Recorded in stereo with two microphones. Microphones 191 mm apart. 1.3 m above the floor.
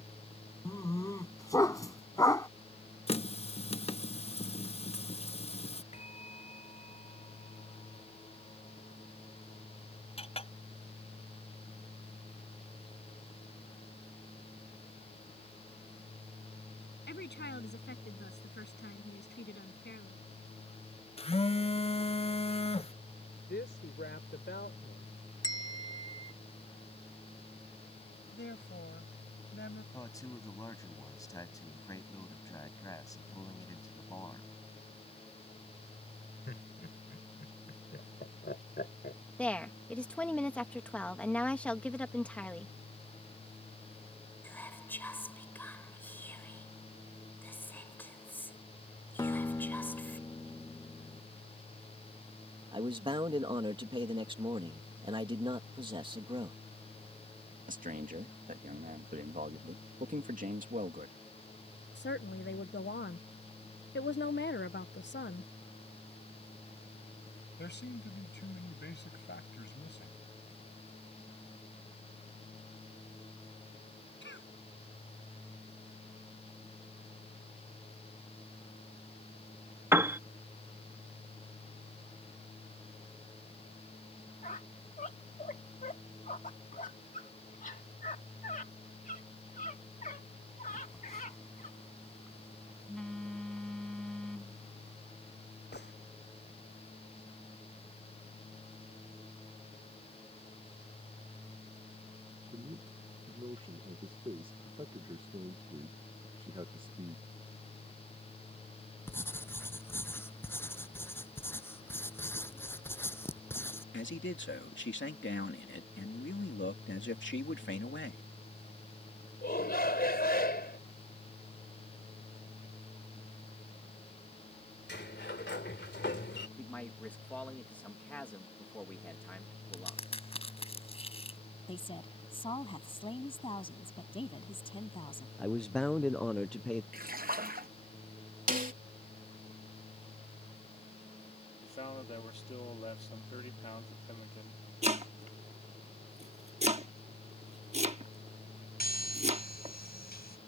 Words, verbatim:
Every child is affected thus the first time he is treated unfairly. This he wrapped about him. Therefore, remember... Oh, two of the larger ones tied to a great load of dried grass and pulling it into the barn. There. It is twenty minutes after twelve, and now I shall give it up entirely. You have just begun hearing the sentence. You have just... I was bound in honor to pay the next morning, and I did not possess a groat. A stranger, that young man put in volubly, looking for James Wellgood. Certainly they would go on. It was no matter about the sun. There seemed to be too many basic factors missing. Of his face affected her strangely. She had to speak. As he did so, she sank down in it and really looked as if she would faint away. We might risk falling into some chasm before we had time to pull up. They said, Saul hath slain his thousands, but David his ten thousand. I was bound in honor to pay... We found that there were still left some thirty pounds of pemmican.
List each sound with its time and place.
0.7 s a dog barking: 20° left (ahead or behind)
3.1 s a running tap: 35° left (ahead or behind)
5.9 s a bell: 35° left (ahead or behind)
10.2 s a clink: 30° left (ahead or behind)
17.1 s a woman speaking: 65° left (ahead or behind)
21.2 s a phone buzzing: 30° left (ahead or behind)
23.5 s a woman speaking: 65° left (ahead or behind)
25.4 s a bell: 20° left (ahead or behind)
28.3 s a woman speaking: 75° left (ahead or behind)
29.9 s a man speaking: 20° left (ahead or behind)
36.5 s laughter: 55° left (ahead or behind)
39.4 s a woman speaking: 5° left (ahead or behind)
44.4 s whispering: 10° left (ahead or behind)
49.2 s a guitar: 20° left (ahead or behind)
52.7 s a man speaking: 25° right (ahead or behind)
57.7 s a man speaking: 45° right (ahead or behind)
62.0 s a woman speaking: 70° left (ahead or behind)
67.6 s a man speaking: 70° left (ahead or behind)
74.2 s a cough: 80° left
79.9 s a piano: 15° right (ahead or behind)
84.4 s a squeak: 45° left (ahead or behind)
90.7 s a phone buzzing: centre (ahead or behind)
95.7 s a gunshot: 60° left (ahead or behind)
102.5 s a man speaking: 25° right (ahead or behind)
109.1 s writing: 10° left (ahead or behind)
113.9 s a man speaking: 80° left
119.4 s a shout: 55° left (ahead or behind)
124.9 s a sliding door: 70° left (ahead or behind)
126.6 s a man speaking: 10° left (ahead or behind)
129.7 s a crack: 30° left (ahead or behind)
131.7 s a woman speaking: 30° left (ahead or behind)
135.4 s a man speaking: 5° left (ahead or behind)
136.9 s a splash: 50° right (ahead or behind)
138.5 s a snare drum: 45° right (ahead or behind)
141.6 s a man speaking: 35° left (ahead or behind)
144.8 s chopping: 35° right (ahead or behind)
148.8 s a chime: 55° left (ahead or behind)